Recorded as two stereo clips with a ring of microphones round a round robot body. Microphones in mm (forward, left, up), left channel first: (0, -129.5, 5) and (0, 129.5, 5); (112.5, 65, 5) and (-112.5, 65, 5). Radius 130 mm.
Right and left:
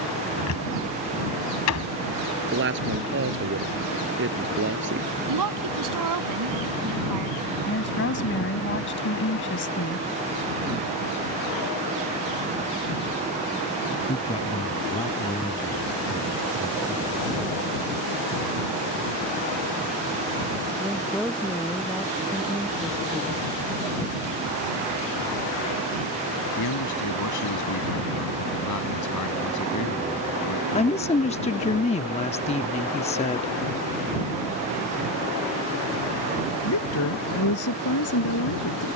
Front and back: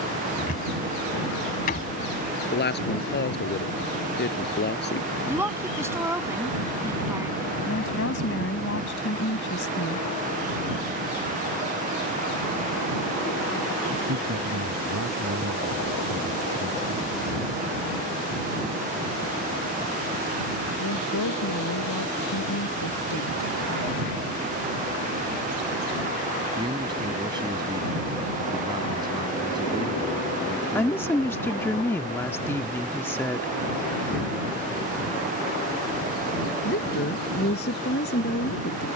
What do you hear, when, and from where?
0.4 s a cupboard door: 60° right
2.5 s a woman speaking: 40° left
5.3 s a woman speaking: 100° left
7.7 s a woman speaking: 45° right
13.9 s a man speaking: 160° right
20.8 s a woman speaking: 5° right
26.6 s a man speaking: 105° right
30.8 s a woman speaking: 65° right
36.6 s a woman speaking: 55° right